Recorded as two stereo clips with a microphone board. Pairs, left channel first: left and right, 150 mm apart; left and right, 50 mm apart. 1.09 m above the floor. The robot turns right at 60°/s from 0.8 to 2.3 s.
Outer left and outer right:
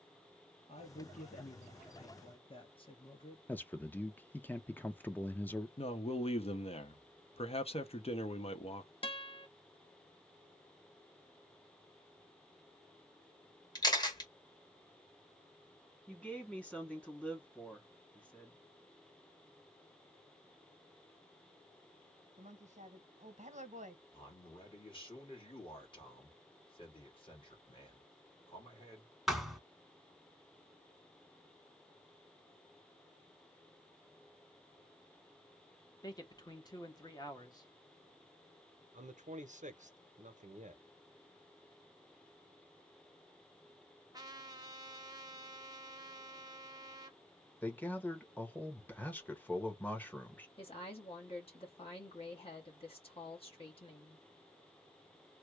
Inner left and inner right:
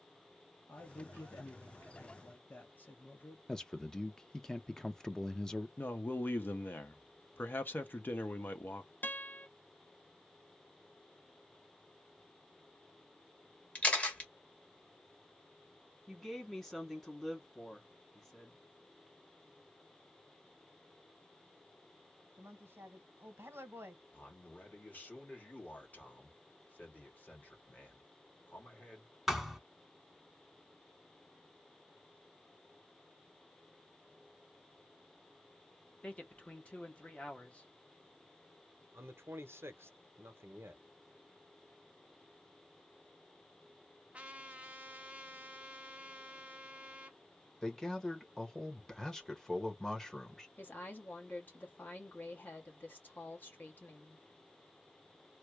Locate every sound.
0.7 s a man speaking: 50° left, 1.4 m; by 3.4 s 140° left, 1.4 m
3.5 s a man speaking: 10° left (ahead or behind), 0.5 m
5.8 s a man speaking: 40° left (ahead or behind), 0.9 m
9.0 s a guitar: 40° left (ahead or behind), 0.5 m
13.8 s a camera shutter: 25° left (ahead or behind), 1.3 m
16.1 s a woman speaking: 10° left (ahead or behind), 1.9 m
22.4 s a woman speaking: 55° right (ahead or behind), 1.0 m
24.1 s a man speaking: 35° left (ahead or behind), 2.0 m
29.3 s a thud: centre (ahead or behind), 1.0 m
36.0 s a man speaking: 25° left (ahead or behind), 1.1 m
38.9 s a man speaking: 55° right (ahead or behind), 0.8 m
44.1 s a trumpet: 25° right (ahead or behind), 0.8 m
47.6 s a man speaking: 10° left (ahead or behind), 1.3 m
50.6 s a woman speaking: 40° left (ahead or behind), 1.6 m